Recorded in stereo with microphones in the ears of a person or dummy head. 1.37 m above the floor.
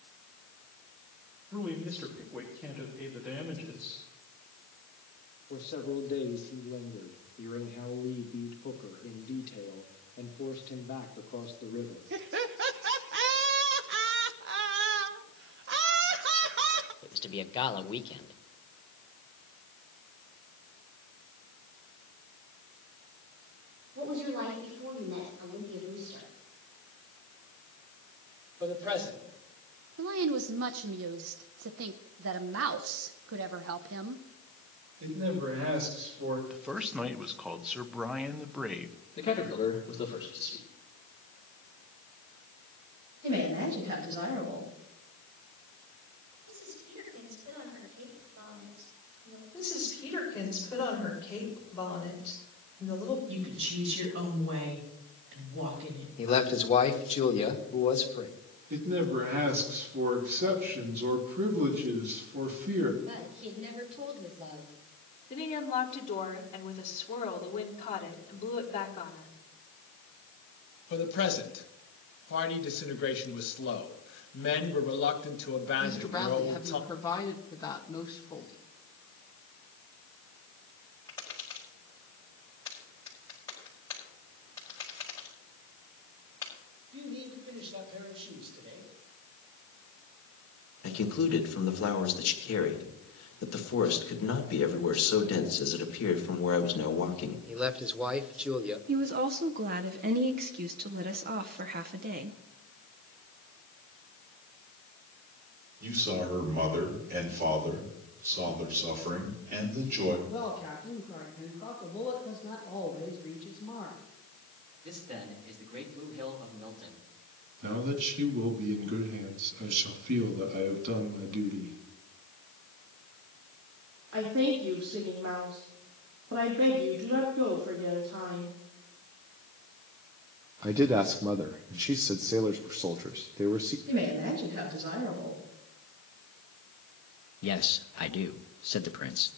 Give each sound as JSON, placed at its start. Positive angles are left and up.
{"t": 1.5, "sound": "a man speaking", "side_deg": -5, "distance_m": 2.0}
{"t": 5.5, "sound": "a man speaking", "side_deg": 55, "distance_m": 2.5}
{"t": 12.1, "sound": "laughter", "side_deg": -55, "distance_m": 0.7}
{"t": 17.0, "sound": "a man speaking", "side_deg": 25, "distance_m": 0.8}
{"t": 23.9, "sound": "a woman speaking", "side_deg": -75, "distance_m": 4.5}
{"t": 28.6, "sound": "a man speaking", "side_deg": -15, "distance_m": 4.0}
{"t": 30.0, "sound": "a woman speaking", "side_deg": -75, "distance_m": 0.6}
{"t": 35.0, "sound": "a man speaking", "side_deg": -75, "distance_m": 7.0}
{"t": 36.5, "sound": "a man speaking", "side_deg": -5, "distance_m": 0.9}
{"t": 39.2, "sound": "a man speaking", "side_deg": 35, "distance_m": 2.5}
{"t": 43.2, "sound": "a woman speaking", "side_deg": -50, "distance_m": 9.0}
{"t": 46.5, "sound": "a woman speaking", "side_deg": -80, "distance_m": 8.0}
{"t": 49.5, "sound": "a woman speaking", "side_deg": 5, "distance_m": 6.0}
{"t": 53.3, "sound": "a woman speaking", "side_deg": -65, "distance_m": 9.5}
{"t": 56.2, "sound": "a man speaking", "side_deg": 35, "distance_m": 1.3}
{"t": 58.7, "sound": "a man speaking", "side_deg": -50, "distance_m": 3.0}
{"t": 63.0, "sound": "a woman speaking", "side_deg": -35, "distance_m": 4.5}
{"t": 65.3, "sound": "a woman speaking", "side_deg": 35, "distance_m": 3.5}
{"t": 70.9, "sound": "a man speaking", "side_deg": 80, "distance_m": 1.9}
{"t": 75.8, "sound": "a woman speaking", "side_deg": 20, "distance_m": 1.6}
{"t": 81.1, "sound": "tapping", "side_deg": 20, "distance_m": 5.0}
{"t": 86.9, "sound": "a man speaking", "side_deg": -70, "distance_m": 4.0}
{"t": 90.8, "sound": "a man speaking", "side_deg": 80, "distance_m": 2.0}
{"t": 97.5, "sound": "a man speaking", "side_deg": -5, "distance_m": 0.8}
{"t": 98.9, "sound": "a woman speaking", "side_deg": -45, "distance_m": 0.8}
{"t": 105.8, "sound": "a man speaking", "side_deg": -50, "distance_m": 4.5}
{"t": 110.3, "sound": "a man speaking", "side_deg": 0, "distance_m": 5.5}
{"t": 114.8, "sound": "a man speaking", "side_deg": -35, "distance_m": 3.5}
{"t": 117.6, "sound": "a man speaking", "side_deg": -60, "distance_m": 2.0}
{"t": 124.1, "sound": "a woman speaking", "side_deg": -75, "distance_m": 3.0}
{"t": 130.6, "sound": "a man speaking", "side_deg": -10, "distance_m": 0.5}
{"t": 133.9, "sound": "a woman speaking", "side_deg": -50, "distance_m": 7.5}
{"t": 137.4, "sound": "a man speaking", "side_deg": 80, "distance_m": 0.6}